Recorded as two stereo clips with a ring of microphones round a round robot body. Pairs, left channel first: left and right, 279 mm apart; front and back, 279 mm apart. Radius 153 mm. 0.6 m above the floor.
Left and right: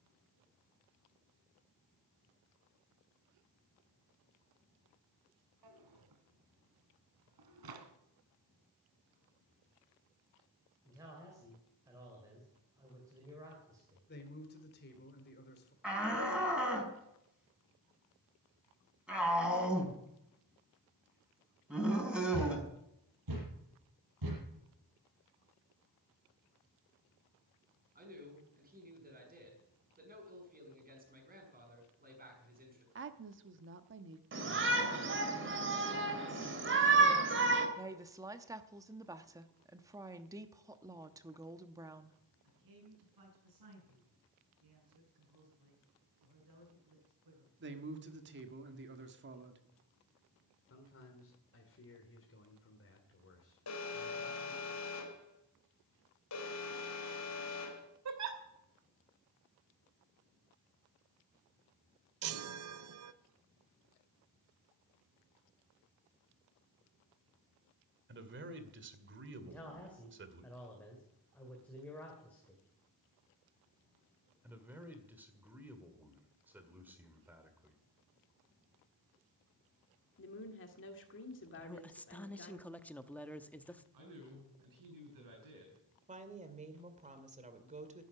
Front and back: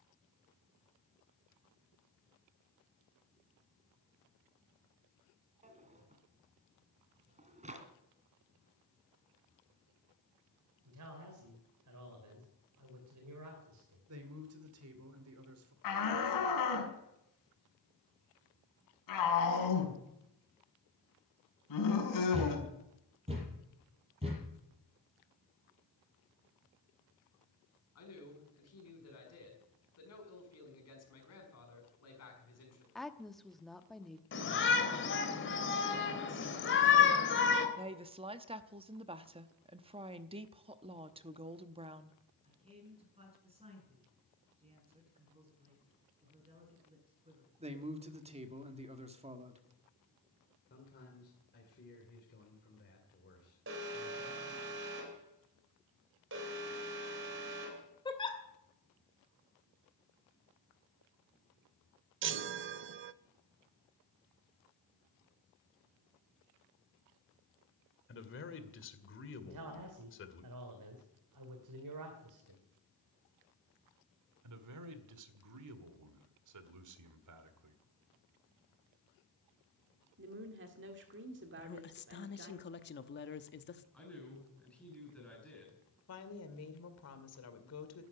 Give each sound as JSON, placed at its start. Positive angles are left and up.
{"t": 5.6, "sound": "a drawer", "azimuth_deg": -115, "distance_m": 2.0}
{"t": 10.8, "sound": "a man speaking", "azimuth_deg": -170, "distance_m": 3.5}
{"t": 14.1, "sound": "a man speaking", "azimuth_deg": 145, "distance_m": 2.5}
{"t": 15.8, "sound": "a shout", "azimuth_deg": -5, "distance_m": 5.0}
{"t": 22.3, "sound": "a thud", "azimuth_deg": -110, "distance_m": 6.5}
{"t": 27.9, "sound": "a man speaking", "azimuth_deg": -30, "distance_m": 6.0}
{"t": 33.0, "sound": "a woman speaking", "azimuth_deg": -90, "distance_m": 0.9}
{"t": 34.3, "sound": "a shout", "azimuth_deg": -45, "distance_m": 3.5}
{"t": 37.8, "sound": "a woman speaking", "azimuth_deg": -150, "distance_m": 0.8}
{"t": 42.4, "sound": "a man speaking", "azimuth_deg": -110, "distance_m": 7.5}
{"t": 47.6, "sound": "a man speaking", "azimuth_deg": -120, "distance_m": 1.7}
{"t": 50.7, "sound": "a man speaking", "azimuth_deg": 55, "distance_m": 2.5}
{"t": 53.7, "sound": "an alarm", "azimuth_deg": 130, "distance_m": 3.0}
{"t": 58.0, "sound": "a giggle", "azimuth_deg": -75, "distance_m": 2.5}
{"t": 62.2, "sound": "a chime", "azimuth_deg": -135, "distance_m": 0.6}
{"t": 68.1, "sound": "a man speaking", "azimuth_deg": -45, "distance_m": 2.0}
{"t": 69.4, "sound": "a man speaking", "azimuth_deg": 175, "distance_m": 2.0}
{"t": 74.4, "sound": "a man speaking", "azimuth_deg": -175, "distance_m": 1.8}
{"t": 80.2, "sound": "a woman speaking", "azimuth_deg": 135, "distance_m": 1.6}
{"t": 81.6, "sound": "a woman speaking", "azimuth_deg": 10, "distance_m": 1.0}
{"t": 83.9, "sound": "a man speaking", "azimuth_deg": -85, "distance_m": 7.5}
{"t": 86.1, "sound": "a woman speaking", "azimuth_deg": -25, "distance_m": 2.5}